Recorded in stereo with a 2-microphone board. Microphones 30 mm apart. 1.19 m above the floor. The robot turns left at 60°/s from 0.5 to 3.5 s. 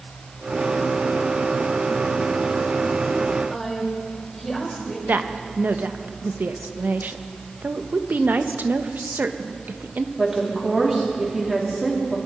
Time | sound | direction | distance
3.5 | a woman speaking | 5° left (ahead or behind) | 4.5 m
5.1 | a woman speaking | 75° right (ahead or behind) | 0.8 m
10.2 | a woman speaking | 15° right (ahead or behind) | 3 m